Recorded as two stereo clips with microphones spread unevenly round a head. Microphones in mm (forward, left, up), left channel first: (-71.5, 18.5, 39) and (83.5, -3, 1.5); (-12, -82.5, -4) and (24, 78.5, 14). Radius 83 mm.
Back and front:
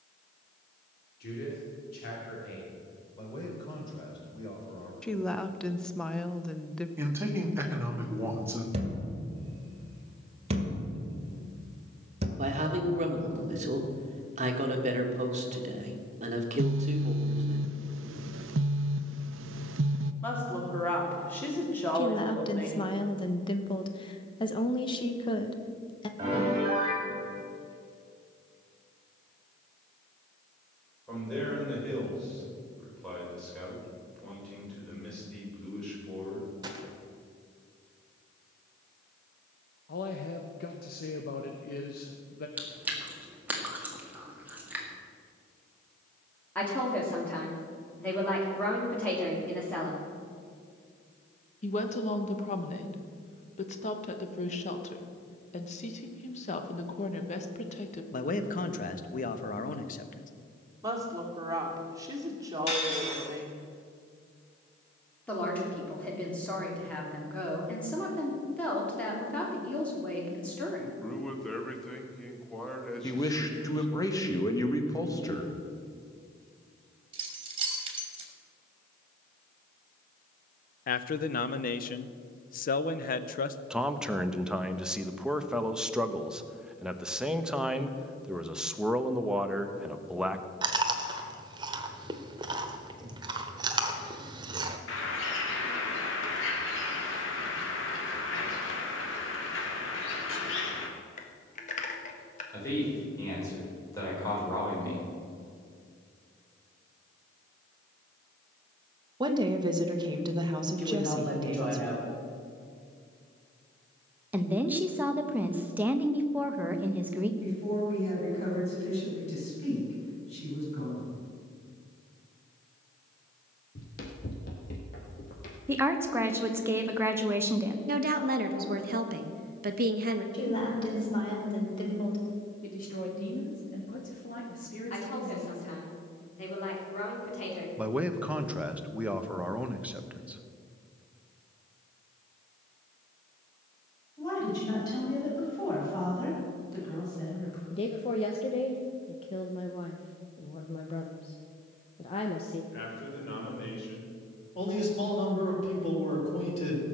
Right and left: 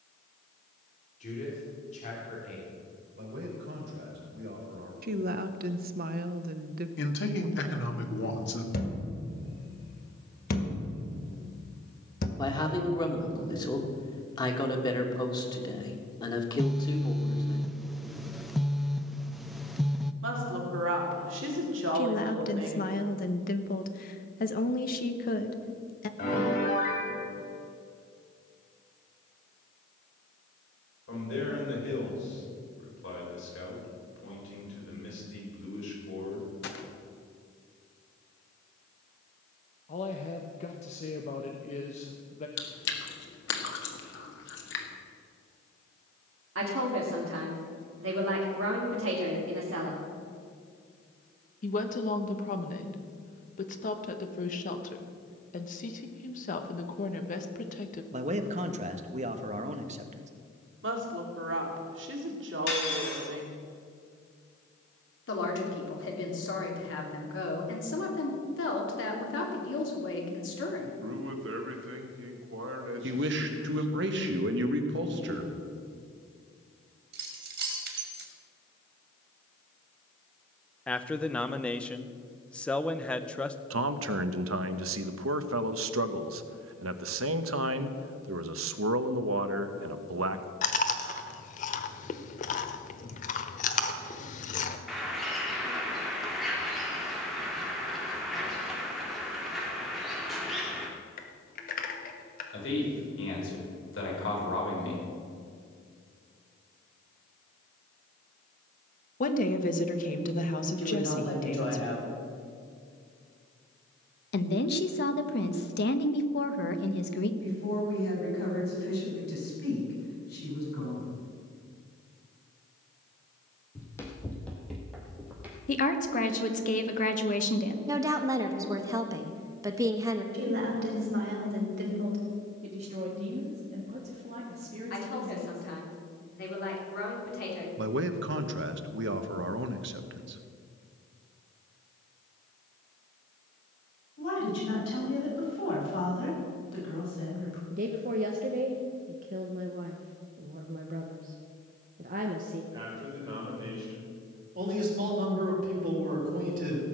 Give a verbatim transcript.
Judith, chapter eight. By way of contrast, we offer our. She laughed and smiled and dipped. In taking economic wants and. By having grumbled a little, I got a better post today, and I've killed two boars now. Must look her up. She's a jolly. She laughed and lady. Smiled and dimpled, as only she could. From there in the hills, replied the scout, pointing to the misty bluish border. All I have got to say about it is that I told her sometimes they were like growing potatoes in a cellar. He went along the promenade, but stopped at the first shelter, and seating himself in the corner best protected. By way of contrast, we offer our own acceptance. Must look her up. She's a jolly old lady. The larger people had been sorry to have them go, and some of them felt that without McGill's wake and stirring. Through with everything, he inquired as he wished to embrace you, and you repulsed her. After the nomination, Selwyn had trust. Tom turned in time to see the poor fellow's struggles, and at the same time, there was a swirl in the water and a black. A thief, he answered, that I caught robbing me. One day a visitor came to the house of Jessie. And then she saw the prince standing before her in his Greek. Before we had recovered sufficiently to speak, she was gone. The arts graduates gave a graduation dance. No doubt Leonard was worth helping, but being Henry. She laughed and smiled and dimpled. It destroyed demons and put to flight the spirits. I told her sometimes they were like growing potatoes. By way of contrast, we offer our own acceptance. Why did you not tell me of it before, Father? The girl said. The day before yesterday, they killed my wife and one of my brothers. And I must see. After the nomination, only a small number of people were acquainted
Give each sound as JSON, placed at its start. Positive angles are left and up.
{"t": 1.2, "sound": "a man speaking", "azimuth_deg": -150, "distance_m": 3.5}
{"t": 3.1, "sound": "a man speaking", "azimuth_deg": 110, "distance_m": 4.5}
{"t": 5.0, "sound": "a woman speaking", "azimuth_deg": 75, "distance_m": 0.8}
{"t": 7.0, "sound": "a man speaking", "azimuth_deg": -85, "distance_m": 1.6}
{"t": 8.7, "sound": "a thud", "azimuth_deg": -65, "distance_m": 1.9}
{"t": 12.4, "sound": "a man speaking", "azimuth_deg": -40, "distance_m": 1.8}
{"t": 16.6, "sound": "a phone buzzing", "azimuth_deg": -10, "distance_m": 0.6}
{"t": 20.2, "sound": "a woman speaking", "azimuth_deg": 90, "distance_m": 3.0}
{"t": 21.9, "sound": "a woman speaking", "azimuth_deg": -120, "distance_m": 1.0}
{"t": 26.2, "sound": "a piano", "azimuth_deg": -70, "distance_m": 3.5}
{"t": 31.1, "sound": "a man speaking", "azimuth_deg": -100, "distance_m": 5.5}
{"t": 36.6, "sound": "a gunshot", "azimuth_deg": -80, "distance_m": 1.5}
{"t": 39.9, "sound": "a man speaking", "azimuth_deg": -150, "distance_m": 0.9}
{"t": 42.6, "sound": "chewing", "azimuth_deg": -85, "distance_m": 1.9}
{"t": 46.5, "sound": "a woman speaking", "azimuth_deg": 90, "distance_m": 1.9}
{"t": 51.6, "sound": "a woman speaking", "azimuth_deg": -135, "distance_m": 1.2}
{"t": 58.1, "sound": "a man speaking", "azimuth_deg": 130, "distance_m": 1.0}
{"t": 60.8, "sound": "a woman speaking", "azimuth_deg": 60, "distance_m": 2.5}
{"t": 62.7, "sound": "cutlery clinking", "azimuth_deg": -135, "distance_m": 5.5}
{"t": 65.3, "sound": "a woman speaking", "azimuth_deg": -105, "distance_m": 3.0}
{"t": 71.0, "sound": "a man speaking", "azimuth_deg": 80, "distance_m": 1.9}
{"t": 73.0, "sound": "a man speaking", "azimuth_deg": 100, "distance_m": 1.5}
{"t": 77.1, "sound": "keys jangling", "azimuth_deg": 50, "distance_m": 2.5}
{"t": 80.9, "sound": "a man speaking", "azimuth_deg": -175, "distance_m": 0.6}
{"t": 83.7, "sound": "a man speaking", "azimuth_deg": 75, "distance_m": 0.9}
{"t": 90.6, "sound": "chewing", "azimuth_deg": -80, "distance_m": 0.9}
{"t": 94.9, "sound": "a bird", "azimuth_deg": 165, "distance_m": 2.0}
{"t": 101.2, "sound": "typing on a keyboard", "azimuth_deg": -140, "distance_m": 1.6}
{"t": 102.5, "sound": "a man speaking", "azimuth_deg": -115, "distance_m": 5.5}
{"t": 109.2, "sound": "a woman speaking", "azimuth_deg": -65, "distance_m": 1.3}
{"t": 110.8, "sound": "a man speaking", "azimuth_deg": -100, "distance_m": 3.5}
{"t": 114.3, "sound": "a woman speaking", "azimuth_deg": -85, "distance_m": 1.0}
{"t": 117.4, "sound": "a woman speaking", "azimuth_deg": -135, "distance_m": 6.0}
{"t": 123.8, "sound": "running footsteps", "azimuth_deg": -175, "distance_m": 2.0}
{"t": 125.7, "sound": "a woman speaking", "azimuth_deg": -75, "distance_m": 1.1}
{"t": 127.9, "sound": "a woman speaking", "azimuth_deg": 5, "distance_m": 1.2}
{"t": 130.3, "sound": "a woman speaking", "azimuth_deg": 110, "distance_m": 4.0}
{"t": 132.6, "sound": "a woman speaking", "azimuth_deg": 130, "distance_m": 2.5}
{"t": 134.9, "sound": "a woman speaking", "azimuth_deg": -135, "distance_m": 3.5}
{"t": 137.8, "sound": "a man speaking", "azimuth_deg": 65, "distance_m": 1.0}
{"t": 144.2, "sound": "a woman speaking", "azimuth_deg": -120, "distance_m": 6.0}
{"t": 147.7, "sound": "a woman speaking", "azimuth_deg": 115, "distance_m": 0.9}
{"t": 152.7, "sound": "a man speaking", "azimuth_deg": 145, "distance_m": 4.5}
{"t": 154.6, "sound": "a man speaking", "azimuth_deg": 120, "distance_m": 4.5}